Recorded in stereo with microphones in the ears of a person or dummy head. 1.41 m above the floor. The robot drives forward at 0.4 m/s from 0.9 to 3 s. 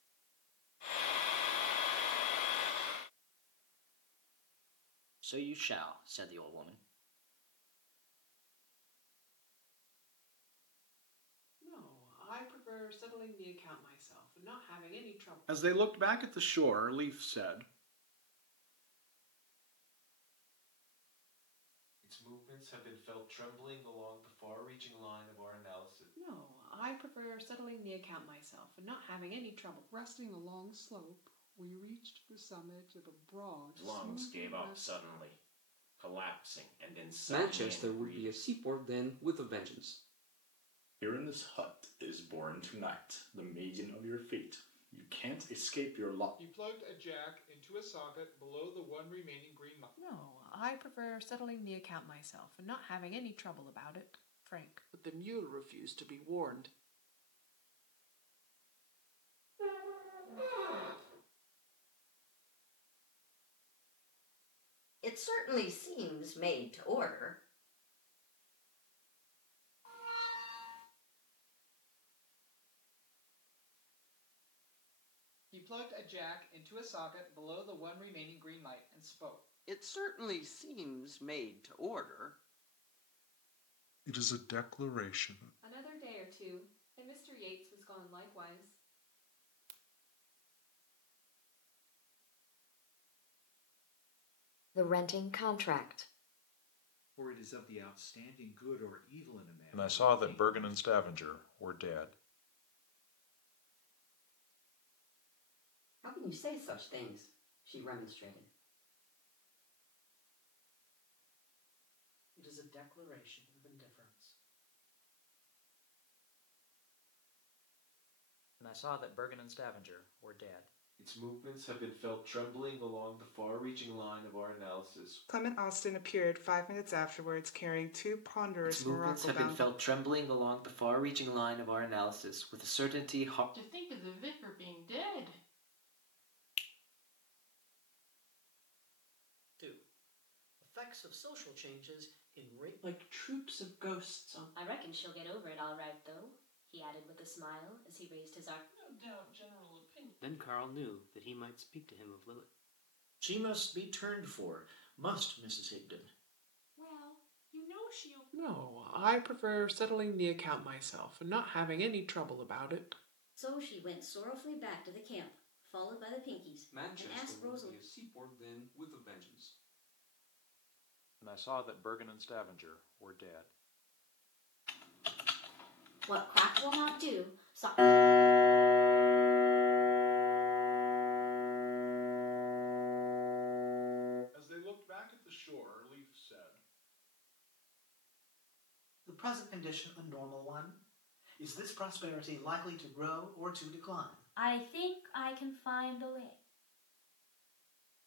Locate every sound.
5.2 s a man speaking: 75° right (ahead or behind), 0.7 m
11.6 s a woman speaking: 10° left (ahead or behind), 4.5 m
15.5 s a man speaking: 60° right (ahead or behind), 0.7 m
22.0 s a man speaking: 45° right (ahead or behind), 4 m
26.2 s a woman speaking: 35° right (ahead or behind), 1.1 m
29.9 s a woman speaking: 25° right (ahead or behind), 0.9 m
33.8 s a man speaking: 35° right (ahead or behind), 1.5 m
37.3 s a man speaking: 60° right (ahead or behind), 0.7 m
41.0 s a man speaking: 40° right (ahead or behind), 1.7 m
46.4 s a woman speaking: 40° left (ahead or behind), 1.7 m
50.0 s a woman speaking: 70° left (ahead or behind), 0.8 m
54.9 s a woman speaking: 50° right (ahead or behind), 0.6 m
59.6 s a squeak: 55° right (ahead or behind), 2 m
65.0 s a woman speaking: 40° left (ahead or behind), 2.5 m
69.8 s a squeak: 45° left (ahead or behind), 1.7 m
75.5 s a woman speaking: 15° right (ahead or behind), 1.7 m
79.7 s a woman speaking: centre (ahead or behind), 0.6 m
84.1 s a man speaking: 60° left (ahead or behind), 0.6 m
85.6 s a woman speaking: 20° right (ahead or behind), 3 m
89.7 s a ringtone: 50° right (ahead or behind), 0.7 m
94.8 s a woman speaking: 55° left (ahead or behind), 0.8 m
97.2 s a man speaking: 75° left (ahead or behind), 1.8 m
99.7 s a man speaking: 80° left, 0.7 m
106.0 s a man speaking: 25° right (ahead or behind), 4 m
112.4 s a man speaking: 5° left (ahead or behind), 3.5 m
118.6 s a man speaking: 60° left (ahead or behind), 0.7 m
121.0 s a man speaking: 35° right (ahead or behind), 2.5 m
125.3 s a woman speaking: 50° left (ahead or behind), 0.8 m
128.7 s a man speaking: 65° right (ahead or behind), 1.1 m
133.5 s a woman speaking: 10° right (ahead or behind), 3 m
136.6 s a finger snap: 35° left (ahead or behind), 0.5 m
139.6 s a man speaking: 80° right, 1.6 m
142.8 s a woman speaking: 45° right (ahead or behind), 2.5 m
144.6 s a woman speaking: 25° right (ahead or behind), 2 m
148.7 s a woman speaking: 40° right (ahead or behind), 4.5 m
150.2 s a man speaking: 35° left (ahead or behind), 0.8 m
153.2 s a man speaking: 70° right (ahead or behind), 1.5 m
156.8 s a woman speaking: 65° left (ahead or behind), 1.9 m
158.3 s a woman speaking: 55° right (ahead or behind), 0.7 m
163.4 s a woman speaking: 70° left (ahead or behind), 2.5 m
166.7 s a man speaking: 20° left (ahead or behind), 2.5 m
171.2 s a man speaking: 20° left (ahead or behind), 0.6 m
174.7 s typing on a keyboard: 15° left (ahead or behind), 0.6 m
176.1 s a woman speaking: 30° right (ahead or behind), 3 m
177.8 s a piano: 5° right (ahead or behind), 1.0 m
184.3 s a man speaking: 45° right (ahead or behind), 3.5 m
189.1 s a man speaking: 15° right (ahead or behind), 3.5 m
194.4 s a woman speaking: 65° left (ahead or behind), 1.6 m